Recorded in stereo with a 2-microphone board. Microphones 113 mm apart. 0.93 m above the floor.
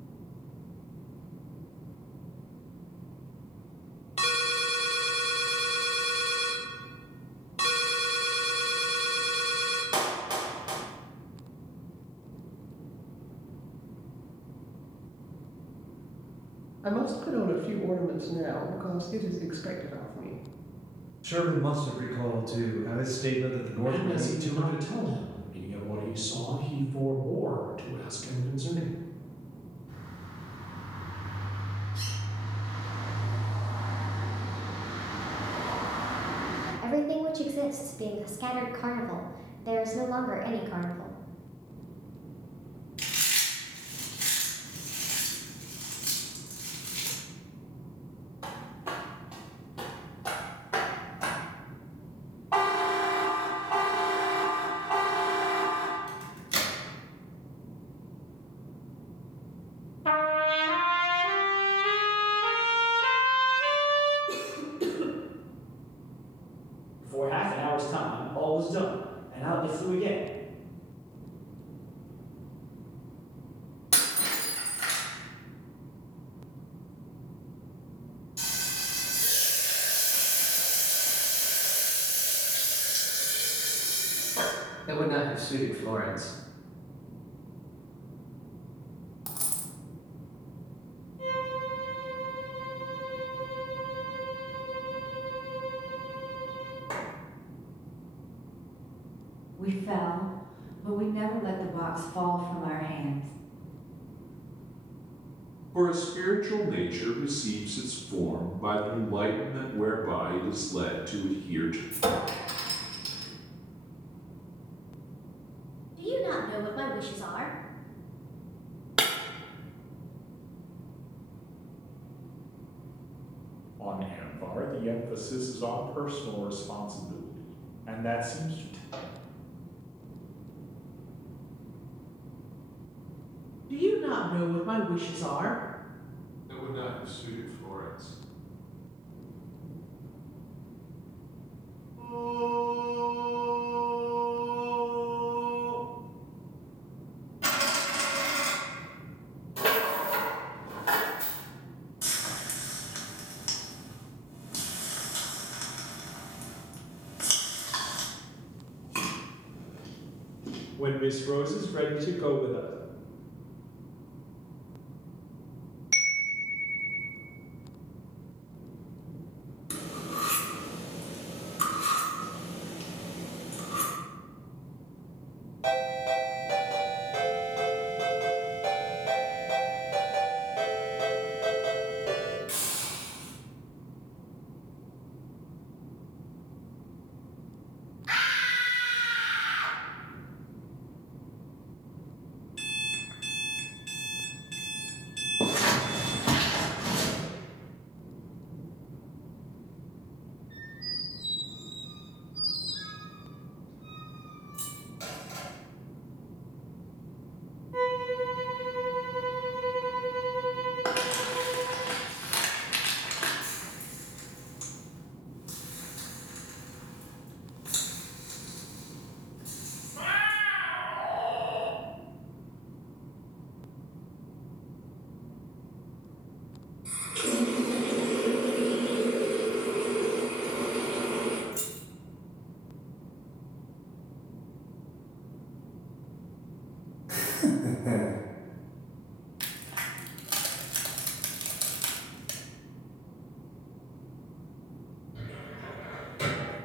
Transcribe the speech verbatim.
I must put on a few ornaments now, because it is expected of me. Sherman must have recalled, too, Alice's statement that the North would see to not tell him, and yet what he saw he forbore to ask him concerning. Everything which exists being a scattered carnival, there is no longer any carnival. For half an hour's time, all was done, and out they flew again. That would not have suited Florence. We fell, but we never let the box fall from our hands. For a spiritual nature receives its form by the enlightenment whereby it is led to adhere to. Do you not know what my wishes are? On Anvar, the emphasis is on personal responsibility, and that seems to tell. Do you not know what my wishes are? That would not have suited Florence. When Miss Rose is ready to go with us.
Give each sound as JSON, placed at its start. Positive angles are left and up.
{"t": 4.2, "sound": "a ringtone", "side_deg": 75, "distance_m": 0.6}
{"t": 9.9, "sound": "a clap", "side_deg": -40, "distance_m": 0.7}
{"t": 16.8, "sound": "a woman speaking", "side_deg": -15, "distance_m": 0.7}
{"t": 21.2, "sound": "a man speaking", "side_deg": -30, "distance_m": 0.9}
{"t": 23.9, "sound": "a man speaking", "side_deg": 5, "distance_m": 1.1}
{"t": 29.9, "sound": "a bird", "side_deg": 50, "distance_m": 1.7}
{"t": 36.8, "sound": "a woman speaking", "side_deg": -35, "distance_m": 0.6}
{"t": 43.0, "sound": "chewing", "side_deg": 10, "distance_m": 1.0}
{"t": 48.4, "sound": "footsteps", "side_deg": -35, "distance_m": 1.1}
{"t": 52.5, "sound": "a buzzer", "side_deg": 20, "distance_m": 1.1}
{"t": 56.1, "sound": "a crack", "side_deg": -45, "distance_m": 1.2}
{"t": 60.0, "sound": "a trumpet", "side_deg": 55, "distance_m": 0.6}
{"t": 64.3, "sound": "a cough", "side_deg": -60, "distance_m": 0.7}
{"t": 67.0, "sound": "a man speaking", "side_deg": 45, "distance_m": 1.5}
{"t": 73.9, "sound": "breaking glass", "side_deg": 70, "distance_m": 1.5}
{"t": 78.4, "sound": "frying", "side_deg": 65, "distance_m": 1.4}
{"t": 84.9, "sound": "a man speaking", "side_deg": 20, "distance_m": 1.3}
{"t": 89.3, "sound": "a dropped coin", "side_deg": 0, "distance_m": 0.6}
{"t": 91.2, "sound": "a violin", "side_deg": 70, "distance_m": 0.6}
{"t": 96.9, "sound": "a clap", "side_deg": 50, "distance_m": 1.6}
{"t": 99.6, "sound": "a woman speaking", "side_deg": 65, "distance_m": 1.5}
{"t": 105.7, "sound": "a man speaking", "side_deg": -20, "distance_m": 1.2}
{"t": 111.9, "sound": "a clink", "side_deg": -60, "distance_m": 0.9}
{"t": 116.0, "sound": "a woman speaking", "side_deg": 40, "distance_m": 1.0}
{"t": 119.0, "sound": "breaking glass", "side_deg": -10, "distance_m": 0.7}
{"t": 123.8, "sound": "a man speaking", "side_deg": 10, "distance_m": 1.0}
{"t": 128.9, "sound": "a microwave", "side_deg": 35, "distance_m": 1.5}
{"t": 133.7, "sound": "a woman speaking", "side_deg": 15, "distance_m": 0.6}
{"t": 136.5, "sound": "a man speaking", "side_deg": 45, "distance_m": 1.8}
{"t": 142.0, "sound": "singing", "side_deg": 10, "distance_m": 0.8}
{"t": 147.4, "sound": "a dropped coin", "side_deg": 80, "distance_m": 1.0}
{"t": 149.6, "sound": "a rattle", "side_deg": 60, "distance_m": 1.3}
{"t": 152.0, "sound": "frying", "side_deg": 25, "distance_m": 1.0}
{"t": 157.7, "sound": "chewing", "side_deg": 25, "distance_m": 0.8}
{"t": 160.8, "sound": "a woman speaking", "side_deg": 30, "distance_m": 0.9}
{"t": 165.9, "sound": "a chime", "side_deg": -30, "distance_m": 0.6}
{"t": 169.7, "sound": "cutlery clinking", "side_deg": 65, "distance_m": 0.7}
{"t": 175.6, "sound": "a ringtone", "side_deg": 75, "distance_m": 1.2}
{"t": 182.5, "sound": "a hiss", "side_deg": 45, "distance_m": 1.5}
{"t": 188.1, "sound": "a scream", "side_deg": -10, "distance_m": 1.5}
{"t": 192.6, "sound": "an alarm clock", "side_deg": 0, "distance_m": 0.7}
{"t": 195.4, "sound": "scissors", "side_deg": 55, "distance_m": 1.2}
{"t": 200.5, "sound": "a squeak", "side_deg": 30, "distance_m": 1.8}
{"t": 204.5, "sound": "keys jangling", "side_deg": 75, "distance_m": 1.8}
{"t": 207.7, "sound": "a violin", "side_deg": -25, "distance_m": 0.6}
{"t": 210.8, "sound": "crumpling", "side_deg": 20, "distance_m": 0.7}
{"t": 213.4, "sound": "frying", "side_deg": 55, "distance_m": 1.8}
{"t": 220.0, "sound": "a cat meowing", "side_deg": 65, "distance_m": 1.0}
{"t": 226.8, "sound": "a running tap", "side_deg": -10, "distance_m": 1.0}
{"t": 231.5, "sound": "keys jangling", "side_deg": -30, "distance_m": 1.0}
{"t": 237.1, "sound": "laughter", "side_deg": 30, "distance_m": 0.8}
{"t": 239.4, "sound": "a crack", "side_deg": -45, "distance_m": 0.6}
{"t": 245.2, "sound": "a cupboard door", "side_deg": 70, "distance_m": 1.7}